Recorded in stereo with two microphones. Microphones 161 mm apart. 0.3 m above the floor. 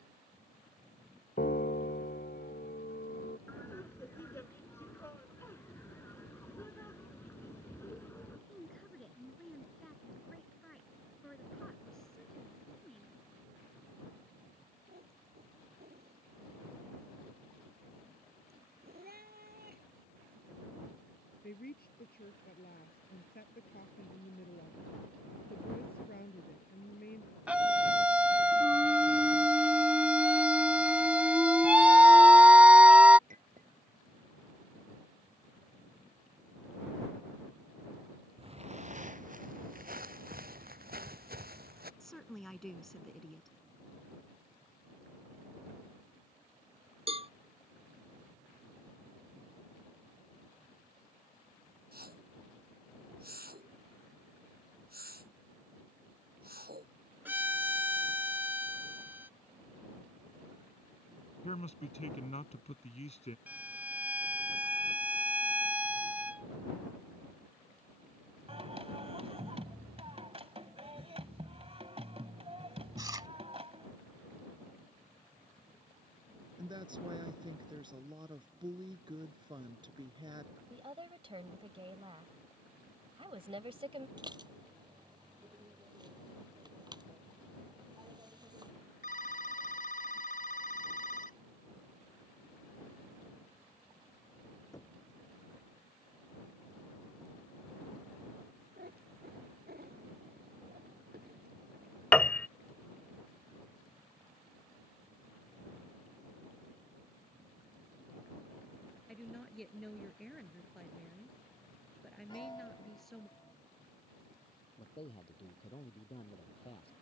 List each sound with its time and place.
1.4 s a piano: 75° left (ahead or behind)
3.5 s laughter: 15° left (ahead or behind)
8.5 s a woman speaking: 5° left (ahead or behind)
14.9 s a cat meowing: 80° right
21.4 s a woman speaking: 80° left
27.5 s a scream: 10° right (ahead or behind)
33.3 s a clink: 55° right (ahead or behind)
38.4 s footsteps: 35° right (ahead or behind); by 41.9 s 75° right (ahead or behind)
42.0 s a woman speaking: centre (ahead or behind)
47.1 s a cowbell: 40° right (ahead or behind)
51.9 s a whoosh: 75° right (ahead or behind)
57.2 s a violin: 10° right (ahead or behind)
61.4 s a man speaking: 45° left (ahead or behind)
63.5 s a violin: 10° right (ahead or behind)
68.5 s singing: 40° right (ahead or behind)
73.0 s chewing: 25° right (ahead or behind)
76.6 s a woman speaking: 30° right (ahead or behind)
80.7 s a woman speaking: 35° right (ahead or behind)
84.2 s dishes clattering: 25° right (ahead or behind)
89.0 s a phone ringing: 60° left (ahead or behind)
94.7 s knocking: 20° left (ahead or behind)
98.8 s a cat meowing: 80° right
102.1 s a piano: 10° left (ahead or behind)
109.1 s a woman speaking: centre (ahead or behind)
112.3 s a piano: 30° left (ahead or behind)
114.8 s a man speaking: 35° left (ahead or behind)